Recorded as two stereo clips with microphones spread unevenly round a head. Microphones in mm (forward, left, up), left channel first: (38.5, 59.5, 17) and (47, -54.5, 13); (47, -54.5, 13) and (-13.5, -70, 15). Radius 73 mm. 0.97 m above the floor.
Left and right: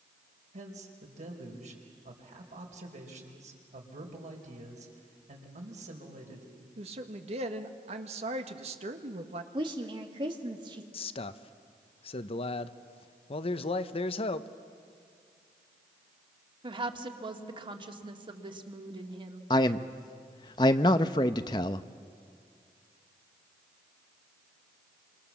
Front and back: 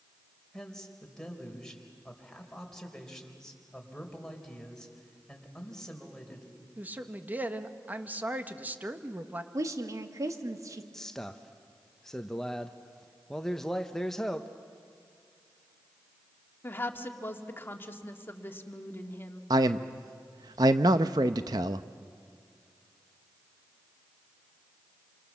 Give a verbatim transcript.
Hence the deluge of half-observations, of verbal ideas, and unassimilated... You certainly did, and I'm sorry to disturb you, replied... Wish you Merry Christmas, she... Stuff, said the lad. While there's life, there's hope. Perhaps it was the consciousness of this mood in him. I am... I am not afraid to tell.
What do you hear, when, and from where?
0.5 s a man speaking: 65° right, 4 m
6.8 s a man speaking: 105° right, 1.6 m
9.5 s a woman speaking: 140° right, 2 m
10.9 s a man speaking: 95° left, 0.9 m
16.6 s a woman speaking: 40° right, 2 m
19.5 s a man speaking: 155° left, 0.6 m